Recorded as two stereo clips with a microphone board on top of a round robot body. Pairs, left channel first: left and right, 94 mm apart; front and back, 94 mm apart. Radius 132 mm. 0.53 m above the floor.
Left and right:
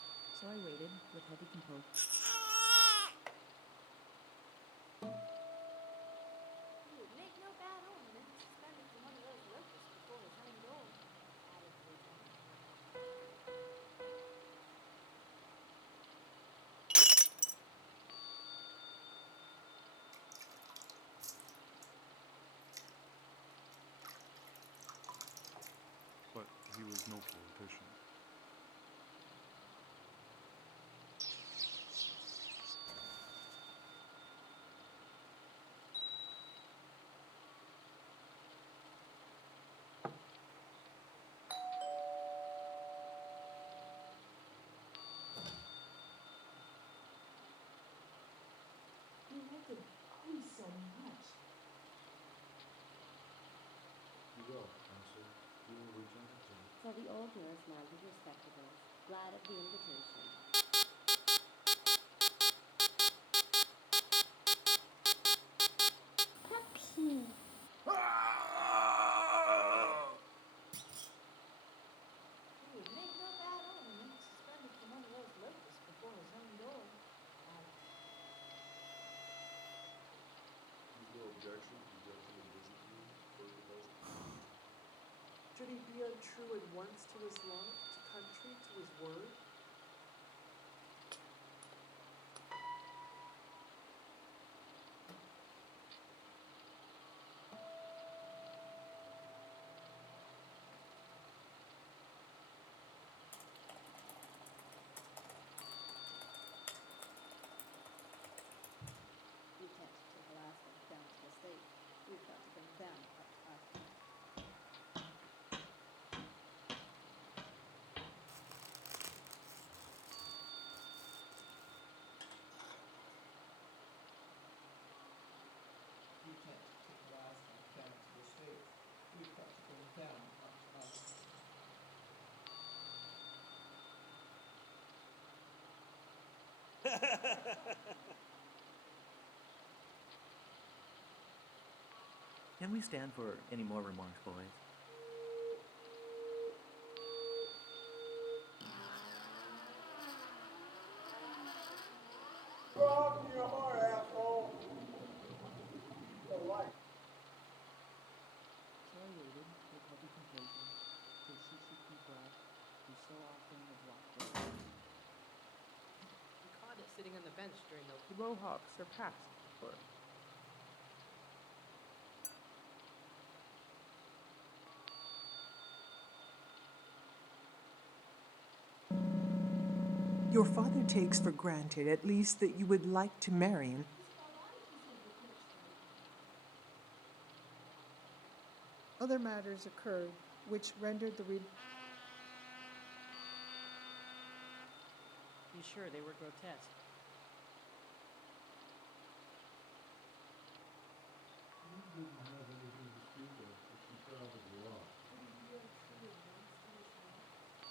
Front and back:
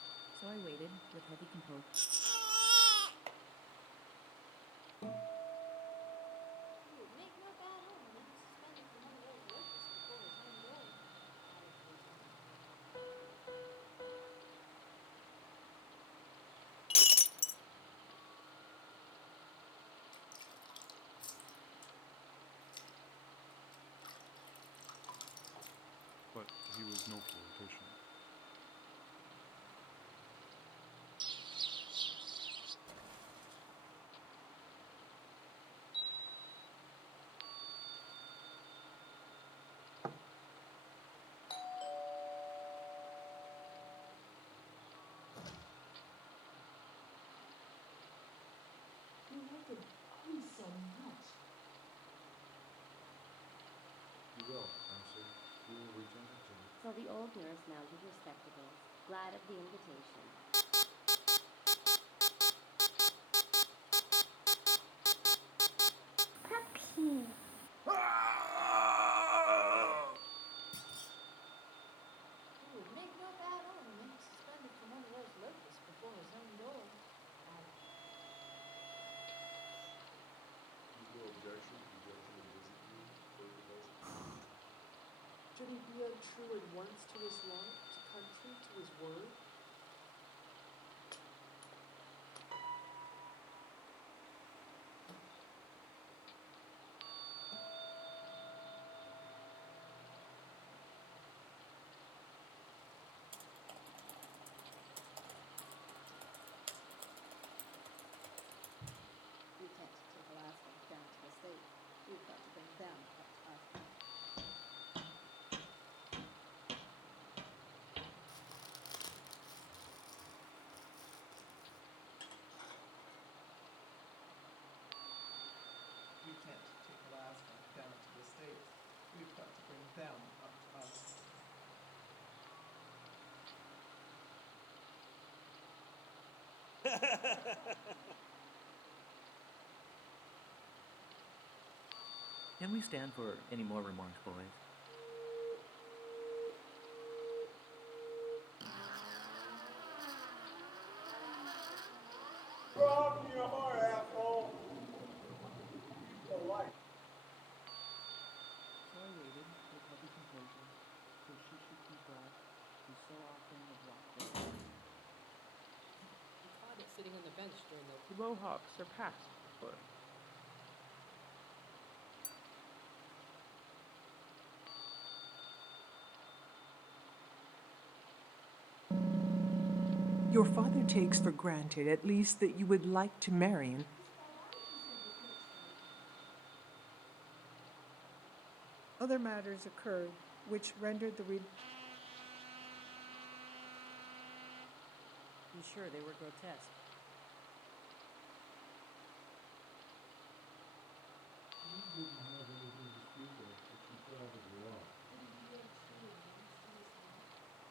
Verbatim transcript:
So I waited with heavy composure. Make no bad omen, suspended from one of those locusts before his own door, added Pluto. But he was no politician. You like it oh so much. You will, answer. You will return it to me. So the old nurse mounted her spectacles, glad of the invitation. Puppy! It would make no bad omen, suspended from one of those locusts before his own door. No objection, objection to visit you, first of all. Should he be untrue at once to his love, to country, to his word? You can't take the last ones down to the safe. You've got to bring them up to us. You can't take the last ones down to the safe. You've got to bring them up to us. Can we stand for any more remarks, boys? Go out to your heart, asshole! So what? So I waited with heavy composure, till she should keep breath, who so often had walked her. You caught it sitting on the bench during the... The Mohawks are past for it. Your father takes for granted, at least, that you would like to marry him. Other matters occurred, which rendered the re- You sure they were grotesque? You didn't have anything to speak of, but you probably lost.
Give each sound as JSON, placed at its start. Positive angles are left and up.
{"t": 0.3, "sound": "a woman speaking", "azimuth_deg": -120, "distance_m": 0.9}
{"t": 1.9, "sound": "a baby crying", "azimuth_deg": -160, "distance_m": 1.0}
{"t": 3.3, "sound": "chopping", "azimuth_deg": -175, "distance_m": 1.5}
{"t": 5.0, "sound": "a guitar", "azimuth_deg": -5, "distance_m": 4.0}
{"t": 6.8, "sound": "a woman speaking", "azimuth_deg": -25, "distance_m": 2.0}
{"t": 12.9, "sound": "a piano", "azimuth_deg": -35, "distance_m": 1.5}
{"t": 16.9, "sound": "breaking glass", "azimuth_deg": -10, "distance_m": 0.6}
{"t": 20.1, "sound": "dripping", "azimuth_deg": -35, "distance_m": 1.8}
{"t": 26.3, "sound": "a man speaking", "azimuth_deg": -50, "distance_m": 0.7}
{"t": 31.2, "sound": "a bird", "azimuth_deg": -150, "distance_m": 0.6}
{"t": 32.9, "sound": "an explosion", "azimuth_deg": -140, "distance_m": 4.5}
{"t": 35.9, "sound": "a chime", "azimuth_deg": 25, "distance_m": 5.5}
{"t": 40.0, "sound": "knocking", "azimuth_deg": -155, "distance_m": 0.7}
{"t": 41.5, "sound": "a doorbell", "azimuth_deg": -20, "distance_m": 5.0}
{"t": 45.3, "sound": "a whoosh", "azimuth_deg": -50, "distance_m": 1.7}
{"t": 49.3, "sound": "a woman speaking", "azimuth_deg": -50, "distance_m": 2.5}
{"t": 54.3, "sound": "a man speaking", "azimuth_deg": 115, "distance_m": 3.0}
{"t": 56.8, "sound": "a woman speaking", "azimuth_deg": 80, "distance_m": 1.5}
{"t": 60.5, "sound": "an alarm", "azimuth_deg": -5, "distance_m": 1.0}
{"t": 66.3, "sound": "a child speaking", "azimuth_deg": 110, "distance_m": 0.7}
{"t": 67.9, "sound": "a scream", "azimuth_deg": -135, "distance_m": 1.5}
{"t": 70.7, "sound": "a clunk", "azimuth_deg": -45, "distance_m": 1.0}
{"t": 72.6, "sound": "a woman speaking", "azimuth_deg": 135, "distance_m": 3.0}
{"t": 77.8, "sound": "a violin", "azimuth_deg": 30, "distance_m": 7.5}
{"t": 80.9, "sound": "a man speaking", "azimuth_deg": -50, "distance_m": 2.0}
{"t": 84.0, "sound": "breathing", "azimuth_deg": -115, "distance_m": 4.0}
{"t": 85.6, "sound": "a woman speaking", "azimuth_deg": 30, "distance_m": 2.5}
{"t": 91.1, "sound": "chopping", "azimuth_deg": -50, "distance_m": 1.5}
{"t": 92.5, "sound": "a piano", "azimuth_deg": -170, "distance_m": 2.0}
{"t": 95.1, "sound": "a microwave", "azimuth_deg": 35, "distance_m": 3.0}
{"t": 97.5, "sound": "a guitar", "azimuth_deg": 10, "distance_m": 1.3}
{"t": 103.3, "sound": "typing on a keyboard", "azimuth_deg": 160, "distance_m": 3.0}
{"t": 109.6, "sound": "a woman speaking", "azimuth_deg": 135, "distance_m": 1.4}
{"t": 113.7, "sound": "footsteps", "azimuth_deg": -105, "distance_m": 2.0}
{"t": 118.3, "sound": "a crack", "azimuth_deg": -35, "distance_m": 2.5}
{"t": 122.1, "sound": "dishes clattering", "azimuth_deg": 40, "distance_m": 3.5}
{"t": 126.2, "sound": "a woman speaking", "azimuth_deg": 95, "distance_m": 3.5}
{"t": 130.8, "sound": "keys jangling", "azimuth_deg": 5, "distance_m": 7.5}
{"t": 136.8, "sound": "laughter", "azimuth_deg": 45, "distance_m": 0.7}
{"t": 142.6, "sound": "a man speaking", "azimuth_deg": 50, "distance_m": 1.1}
{"t": 144.9, "sound": "an alarm", "azimuth_deg": -45, "distance_m": 7.0}
{"t": 148.6, "sound": "a zipper", "azimuth_deg": 135, "distance_m": 1.5}
{"t": 152.8, "sound": "a shout", "azimuth_deg": -85, "distance_m": 0.7}
{"t": 158.8, "sound": "a woman speaking", "azimuth_deg": -65, "distance_m": 1.2}
{"t": 164.2, "sound": "a door slam", "azimuth_deg": 10, "distance_m": 3.5}
{"t": 166.4, "sound": "a man speaking", "azimuth_deg": 170, "distance_m": 1.7}
{"t": 168.1, "sound": "a woman speaking", "azimuth_deg": 115, "distance_m": 0.7}
{"t": 172.2, "sound": "a clink", "azimuth_deg": 30, "distance_m": 0.6}
{"t": 178.9, "sound": "typing on a keyboard", "azimuth_deg": 140, "distance_m": 0.6}
{"t": 180.3, "sound": "a woman speaking", "azimuth_deg": -125, "distance_m": 0.8}
{"t": 183.9, "sound": "a woman speaking", "azimuth_deg": -45, "distance_m": 8.0}
{"t": 189.0, "sound": "a woman speaking", "azimuth_deg": -125, "distance_m": 0.8}
{"t": 191.6, "sound": "a trumpet", "azimuth_deg": 165, "distance_m": 3.0}
{"t": 195.5, "sound": "a man speaking", "azimuth_deg": 155, "distance_m": 0.8}
{"t": 201.6, "sound": "a man speaking", "azimuth_deg": -15, "distance_m": 8.0}
{"t": 205.1, "sound": "a woman speaking", "azimuth_deg": 20, "distance_m": 8.5}